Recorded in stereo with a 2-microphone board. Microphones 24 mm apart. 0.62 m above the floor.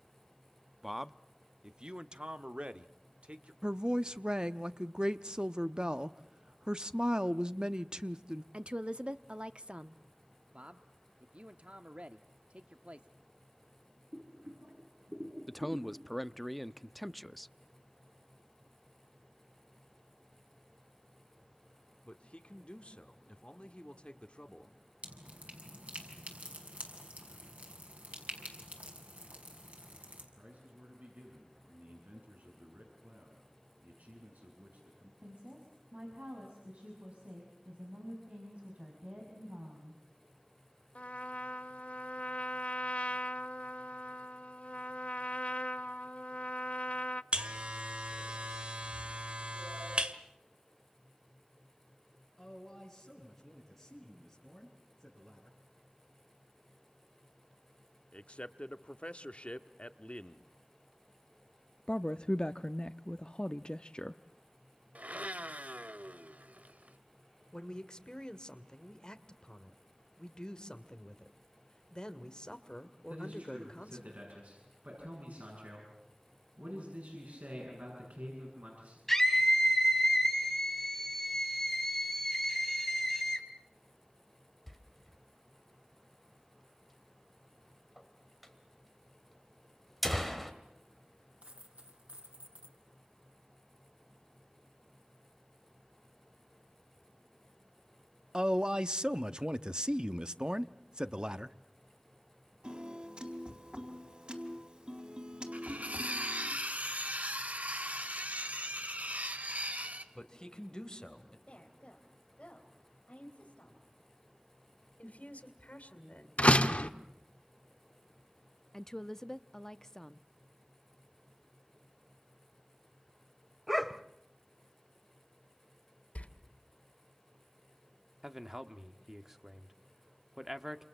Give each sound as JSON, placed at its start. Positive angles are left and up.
{"t": 0.8, "sound": "a man speaking", "side_deg": 0, "distance_m": 0.7}
{"t": 3.6, "sound": "a woman speaking", "side_deg": -30, "distance_m": 0.7}
{"t": 8.5, "sound": "a woman speaking", "side_deg": -45, "distance_m": 0.8}
{"t": 10.5, "sound": "a man speaking", "side_deg": -55, "distance_m": 0.9}
{"t": 14.1, "sound": "boiling", "side_deg": -80, "distance_m": 6.5}
{"t": 15.5, "sound": "a man speaking", "side_deg": 5, "distance_m": 0.6}
{"t": 22.1, "sound": "a man speaking", "side_deg": 50, "distance_m": 1.4}
{"t": 25.0, "sound": "dripping", "side_deg": -70, "distance_m": 6.0}
{"t": 30.4, "sound": "a man speaking", "side_deg": -80, "distance_m": 7.0}
{"t": 35.2, "sound": "a woman speaking", "side_deg": -55, "distance_m": 6.0}
{"t": 41.0, "sound": "a trumpet", "side_deg": 60, "distance_m": 0.7}
{"t": 47.3, "sound": "a buzzer", "side_deg": -45, "distance_m": 1.6}
{"t": 52.4, "sound": "a man speaking", "side_deg": 15, "distance_m": 9.5}
{"t": 58.1, "sound": "a man speaking", "side_deg": 55, "distance_m": 1.1}
{"t": 61.9, "sound": "a woman speaking", "side_deg": 40, "distance_m": 0.7}
{"t": 65.0, "sound": "a blender", "side_deg": -75, "distance_m": 0.8}
{"t": 67.5, "sound": "a man speaking", "side_deg": 35, "distance_m": 2.0}
{"t": 73.1, "sound": "a man speaking", "side_deg": -70, "distance_m": 8.0}
{"t": 79.1, "sound": "a scream", "side_deg": 10, "distance_m": 4.5}
{"t": 84.7, "sound": "a door slam", "side_deg": 5, "distance_m": 3.0}
{"t": 91.4, "sound": "a dropped coin", "side_deg": -60, "distance_m": 3.5}
{"t": 98.3, "sound": "a man speaking", "side_deg": -35, "distance_m": 0.8}
{"t": 102.6, "sound": "a piano", "side_deg": -45, "distance_m": 4.0}
{"t": 105.5, "sound": "cutlery clinking", "side_deg": -75, "distance_m": 1.7}
{"t": 110.2, "sound": "a man speaking", "side_deg": 30, "distance_m": 3.5}
{"t": 111.5, "sound": "a woman speaking", "side_deg": 50, "distance_m": 3.5}
{"t": 115.0, "sound": "a woman speaking", "side_deg": 70, "distance_m": 2.5}
{"t": 116.4, "sound": "a door slam", "side_deg": 60, "distance_m": 1.4}
{"t": 118.7, "sound": "a woman speaking", "side_deg": 20, "distance_m": 0.6}
{"t": 123.7, "sound": "a dog barking", "side_deg": -5, "distance_m": 1.2}
{"t": 126.2, "sound": "a door slam", "side_deg": 65, "distance_m": 1.9}
{"t": 128.2, "sound": "a man speaking", "side_deg": -15, "distance_m": 1.5}